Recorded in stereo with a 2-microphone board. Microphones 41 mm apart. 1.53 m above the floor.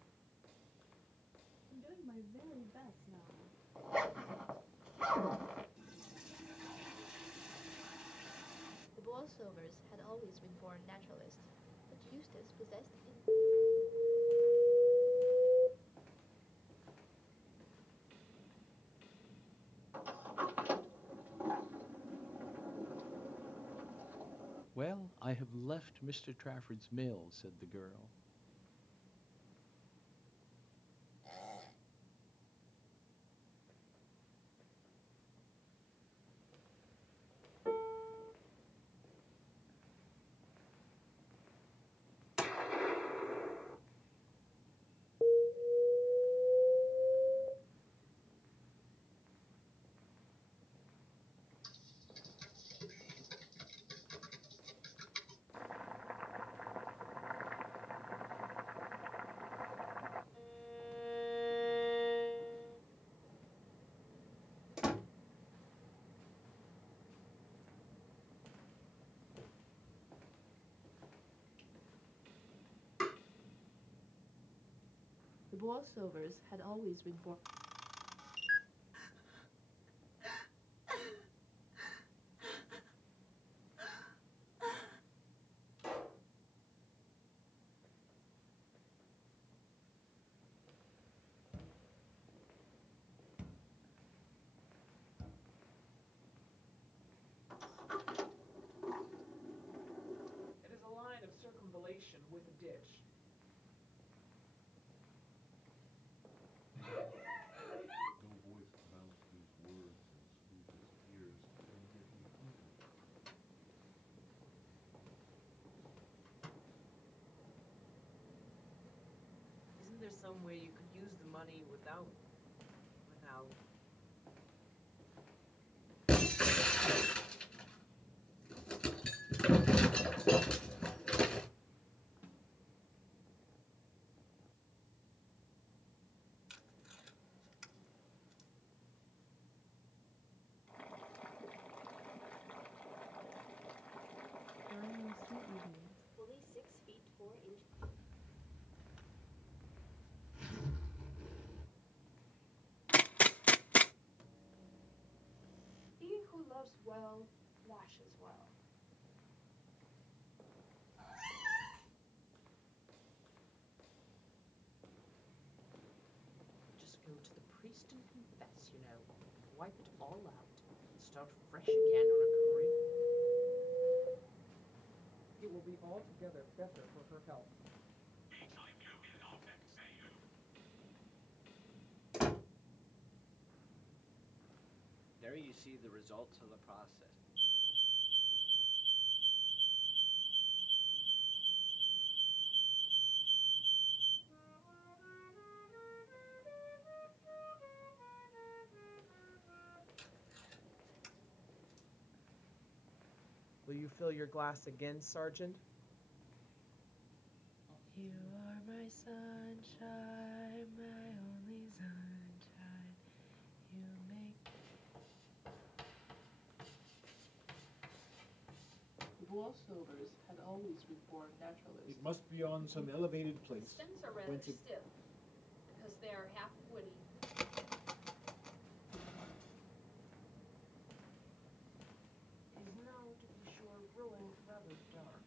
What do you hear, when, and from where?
1.7 s a woman speaking: 75° right (ahead or behind), 1.5 m
3.8 s a zipper: 20° right (ahead or behind), 3 m
5.8 s a toilet flushing: 15° right (ahead or behind), 1.7 m
9.0 s a woman speaking: 15° left (ahead or behind), 1.0 m
13.3 s an alarm: 40° right (ahead or behind), 1.1 m
19.9 s a sliding door: 50° right (ahead or behind), 1.8 m
24.8 s a man speaking: 15° left (ahead or behind), 0.5 m
31.2 s a squeak: 25° left (ahead or behind), 4.5 m
37.6 s a piano: 50° right (ahead or behind), 1.9 m
42.4 s a gunshot: 10° right (ahead or behind), 4.5 m
45.2 s an alarm: centre (ahead or behind), 0.8 m
51.6 s typing on a keyboard: 15° left (ahead or behind), 8 m
55.5 s chopping: 15° right (ahead or behind), 0.5 m
60.3 s a violin: 5° left (ahead or behind), 6 m
64.8 s a door slam: 15° right (ahead or behind), 2.5 m
69.4 s a finger snap: 20° right (ahead or behind), 5.5 m
73.0 s tapping: centre (ahead or behind), 4 m
75.5 s a woman speaking: 75° right (ahead or behind), 1.3 m
77.5 s a camera shutter: centre (ahead or behind), 0.5 m
78.9 s crying: 20° right (ahead or behind), 1.4 m
85.8 s a pop: 5° right (ahead or behind), 7 m
91.5 s a thud: 30° right (ahead or behind), 1.5 m
97.5 s a sliding door: 5° right (ahead or behind), 2 m
100.6 s a woman speaking: 25° right (ahead or behind), 4 m
106.8 s a giggle: 15° left (ahead or behind), 7 m
108.2 s a man speaking: 10° left (ahead or behind), 6.5 m
112.8 s a microwave: centre (ahead or behind), 5 m
119.8 s a woman speaking: 15° right (ahead or behind), 2.5 m
126.1 s breaking glass: 20° left (ahead or behind), 5.5 m
132.2 s a snare drum: 55° right (ahead or behind), 1.7 m
136.5 s tape being pulled: 10° right (ahead or behind), 1.8 m
140.7 s boiling: 30° left (ahead or behind), 2 m
144.7 s a woman speaking: 70° right (ahead or behind), 1.2 m
146.2 s a woman speaking: 20° left (ahead or behind), 5.5 m
147.7 s a zipper: 20° right (ahead or behind), 6.5 m
152.9 s a gunshot: 35° left (ahead or behind), 0.5 m
154.2 s a microwave: 20° right (ahead or behind), 5.5 m
156.0 s a woman speaking: 10° right (ahead or behind), 7 m
160.9 s a cat meowing: 20° right (ahead or behind), 0.8 m
166.7 s a woman speaking: 15° left (ahead or behind), 1.7 m
171.7 s an alarm: 80° right, 3 m
175.4 s a woman speaking: 85° right, 1.0 m
178.3 s whispering: 10° right (ahead or behind), 3 m
182.1 s a door slam: 10° right (ahead or behind), 6 m
185.2 s a man speaking: 20° right (ahead or behind), 1.3 m
187.4 s a fire alarm: 20° left (ahead or behind), 2.5 m
194.3 s a flute: centre (ahead or behind), 5.5 m
200.0 s tape being pulled: 5° left (ahead or behind), 6 m
203.7 s a woman speaking: 80° left, 0.6 m
207.7 s singing: 20° left (ahead or behind), 1.1 m
214.4 s writing: 10° left (ahead or behind), 5.5 m
219.2 s a woman speaking: 5° left (ahead or behind), 9 m
221.9 s a man speaking: 75° right (ahead or behind), 2 m
223.6 s a woman speaking: 15° right (ahead or behind), 6.5 m
227.2 s a bird: 10° left (ahead or behind), 1.5 m
228.8 s an explosion: 25° left (ahead or behind), 1.9 m
232.5 s a woman speaking: 40° right (ahead or behind), 4.5 m